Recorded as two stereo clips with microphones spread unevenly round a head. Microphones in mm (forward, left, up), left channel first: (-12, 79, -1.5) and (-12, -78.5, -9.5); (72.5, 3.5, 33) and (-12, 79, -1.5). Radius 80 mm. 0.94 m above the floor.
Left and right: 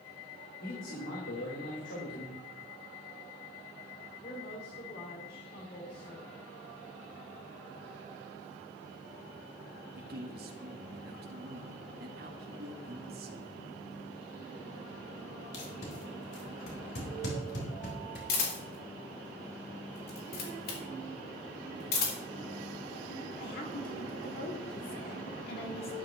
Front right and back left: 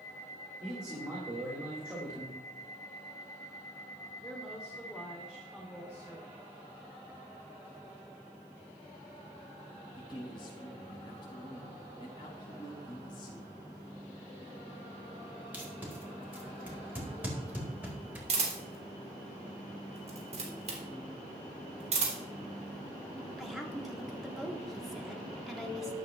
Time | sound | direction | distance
0.6 | a man speaking | 80° left | 4 m
4.2 | a woman speaking | 55° left | 2.5 m
9.9 | a man speaking | 105° right | 1.7 m
15.5 | tape being pulled | 65° left | 4 m
18.3 | a camera shutter | 120° left | 3.5 m
23.4 | a woman speaking | 55° left | 2.5 m